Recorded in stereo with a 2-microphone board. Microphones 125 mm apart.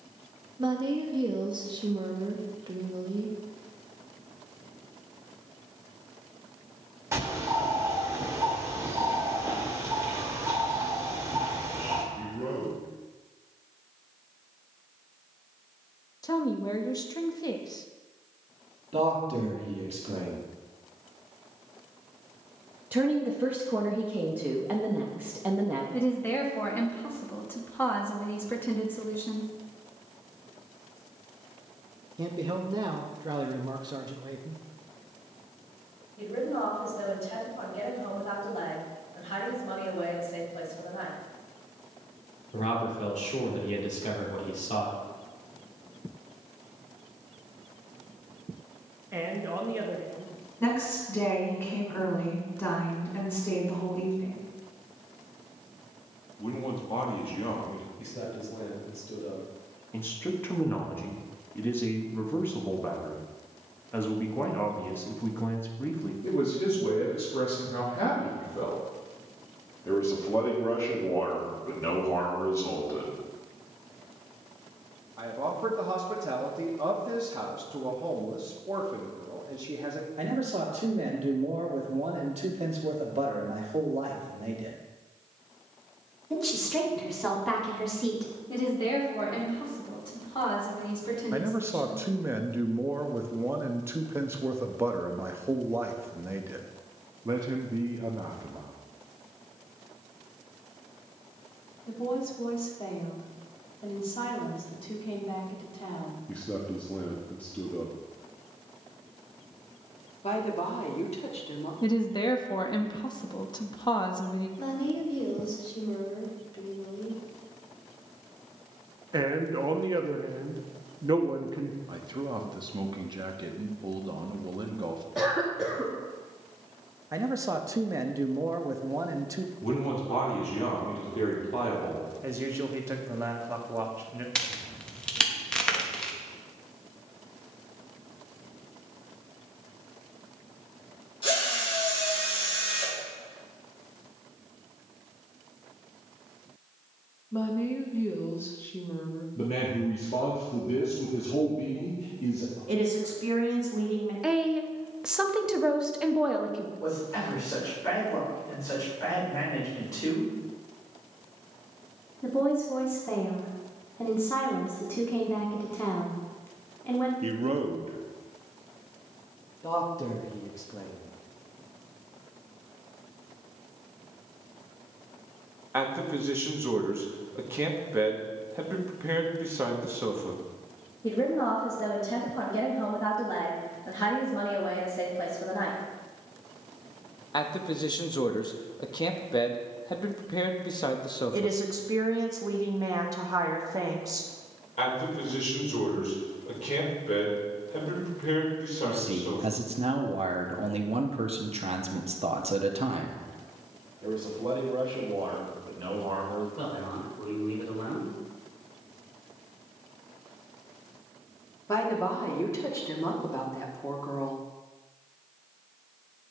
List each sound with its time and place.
0.6 s a woman speaking: 35° right (ahead or behind), 0.9 m
7.1 s a bird: 20° right (ahead or behind), 1.1 m
12.1 s a man speaking: 70° left (ahead or behind), 2.5 m
16.2 s a woman speaking: 30° left (ahead or behind), 0.6 m
18.9 s a man speaking: 60° right (ahead or behind), 1.7 m
22.9 s a woman speaking: 15° right (ahead or behind), 0.8 m
25.9 s a woman speaking: 15° left (ahead or behind), 1.1 m
32.2 s a man speaking: 35° right (ahead or behind), 0.5 m
36.2 s a woman speaking: 60° left (ahead or behind), 3.5 m
42.5 s a man speaking: 70° left (ahead or behind), 1.6 m
49.1 s a man speaking: 20° right (ahead or behind), 1.0 m
50.6 s a woman speaking: 20° left (ahead or behind), 2.5 m
56.4 s a man speaking: 50° left (ahead or behind), 1.3 m
58.0 s a man speaking: 65° left (ahead or behind), 3 m
59.9 s a man speaking: 20° left (ahead or behind), 1.0 m
66.2 s a man speaking: 50° left (ahead or behind), 1.7 m
69.8 s a man speaking: 25° left (ahead or behind), 1.7 m
75.2 s a man speaking: 30° right (ahead or behind), 0.8 m
80.2 s a man speaking: 60° right (ahead or behind), 1.5 m
86.3 s a woman speaking: centre (ahead or behind), 2 m
88.5 s a woman speaking: 40° left (ahead or behind), 2.5 m
91.3 s a man speaking: 20° right (ahead or behind), 0.6 m
97.2 s a man speaking: 30° right (ahead or behind), 0.6 m
101.9 s a woman speaking: 45° left (ahead or behind), 1.7 m
106.3 s a man speaking: 15° left (ahead or behind), 0.7 m
110.2 s a woman speaking: 60° left (ahead or behind), 1.1 m
111.8 s a woman speaking: 35° left (ahead or behind), 0.7 m
114.6 s a woman speaking: 40° left (ahead or behind), 1.8 m
119.1 s a man speaking: 35° right (ahead or behind), 0.6 m
121.9 s a man speaking: 35° right (ahead or behind), 0.8 m
125.2 s a cough: centre (ahead or behind), 1.0 m
127.1 s a man speaking: 25° right (ahead or behind), 0.6 m
129.6 s a man speaking: 65° left (ahead or behind), 2 m
132.2 s a man speaking: 20° right (ahead or behind), 0.9 m
134.3 s a crack: 5° left (ahead or behind), 0.8 m
141.2 s a drill: 45° left (ahead or behind), 2 m
147.3 s a woman speaking: 20° left (ahead or behind), 0.9 m
149.3 s a man speaking: 60° left (ahead or behind), 1.1 m
152.7 s a woman speaking: 65° right (ahead or behind), 1.7 m
154.2 s a woman speaking: 5° right (ahead or behind), 0.7 m
156.8 s a man speaking: 30° left (ahead or behind), 3 m
162.2 s a woman speaking: 20° left (ahead or behind), 1.2 m
167.2 s a man speaking: 55° right (ahead or behind), 0.7 m
169.6 s a man speaking: 25° left (ahead or behind), 1.0 m
175.7 s a man speaking: 20° right (ahead or behind), 1.0 m
181.0 s a woman speaking: 30° left (ahead or behind), 1.1 m
187.3 s a man speaking: 35° left (ahead or behind), 0.6 m
191.3 s a woman speaking: 30° right (ahead or behind), 0.7 m
194.8 s a man speaking: 75° left (ahead or behind), 3 m
198.8 s a man speaking: 55° right (ahead or behind), 0.7 m
204.0 s a man speaking: 40° right (ahead or behind), 1.6 m
206.6 s a man speaking: 70° left (ahead or behind), 3 m
211.7 s a woman speaking: 25° left (ahead or behind), 1.2 m